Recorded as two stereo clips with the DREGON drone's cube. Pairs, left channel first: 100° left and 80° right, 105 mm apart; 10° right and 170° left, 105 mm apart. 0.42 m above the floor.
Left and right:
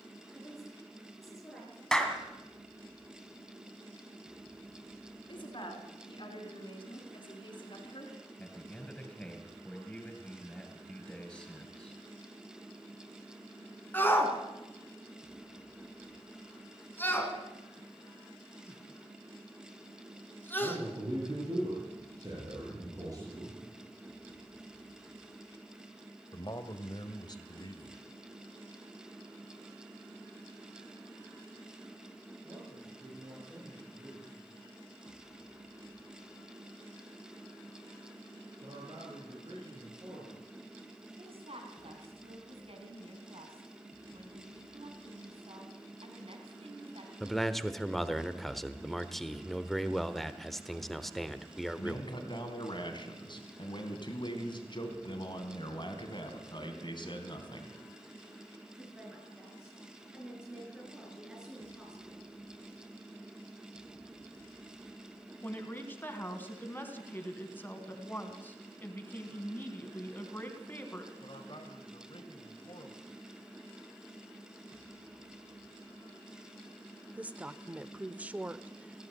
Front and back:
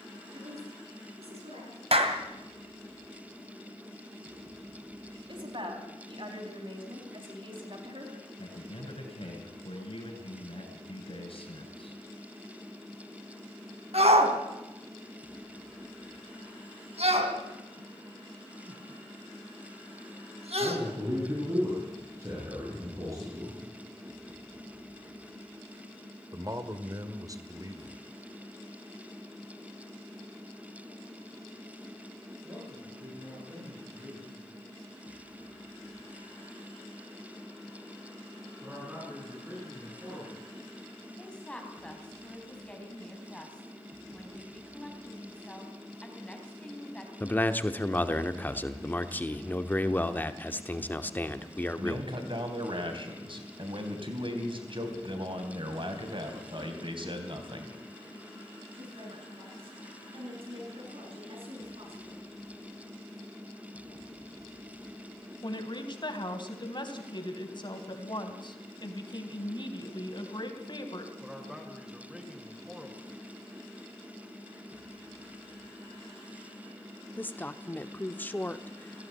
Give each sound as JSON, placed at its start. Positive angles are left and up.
{"t": 0.3, "sound": "a woman speaking", "azimuth_deg": -170, "distance_m": 8.0}
{"t": 1.9, "sound": "a clap", "azimuth_deg": -175, "distance_m": 2.0}
{"t": 5.3, "sound": "a woman speaking", "azimuth_deg": 135, "distance_m": 4.0}
{"t": 8.4, "sound": "a man speaking", "azimuth_deg": 15, "distance_m": 5.0}
{"t": 13.9, "sound": "a shout", "azimuth_deg": 170, "distance_m": 3.5}
{"t": 20.6, "sound": "a man speaking", "azimuth_deg": -135, "distance_m": 5.5}
{"t": 26.3, "sound": "a man speaking", "azimuth_deg": 125, "distance_m": 1.6}
{"t": 32.4, "sound": "a man speaking", "azimuth_deg": -145, "distance_m": 9.0}
{"t": 38.6, "sound": "a man speaking", "azimuth_deg": -120, "distance_m": 5.5}
{"t": 41.2, "sound": "a woman speaking", "azimuth_deg": -90, "distance_m": 4.0}
{"t": 47.2, "sound": "a man speaking", "azimuth_deg": 20, "distance_m": 1.0}
{"t": 51.8, "sound": "a man speaking", "azimuth_deg": 135, "distance_m": 3.0}
{"t": 58.7, "sound": "a woman speaking", "azimuth_deg": -160, "distance_m": 7.0}
{"t": 65.4, "sound": "a woman speaking", "azimuth_deg": 30, "distance_m": 2.5}
{"t": 71.2, "sound": "a man speaking", "azimuth_deg": 85, "distance_m": 2.5}
{"t": 77.2, "sound": "a woman speaking", "azimuth_deg": -40, "distance_m": 0.7}